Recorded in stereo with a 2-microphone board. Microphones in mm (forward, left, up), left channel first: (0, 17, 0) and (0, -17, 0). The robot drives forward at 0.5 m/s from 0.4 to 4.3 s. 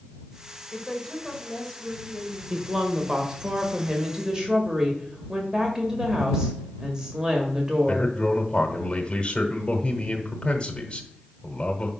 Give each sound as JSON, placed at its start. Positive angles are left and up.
{"t": 0.7, "sound": "a woman speaking", "side_deg": 15, "distance_m": 1.4}
{"t": 2.5, "sound": "a woman speaking", "side_deg": -15, "distance_m": 1.5}
{"t": 7.9, "sound": "a man speaking", "side_deg": 30, "distance_m": 1.2}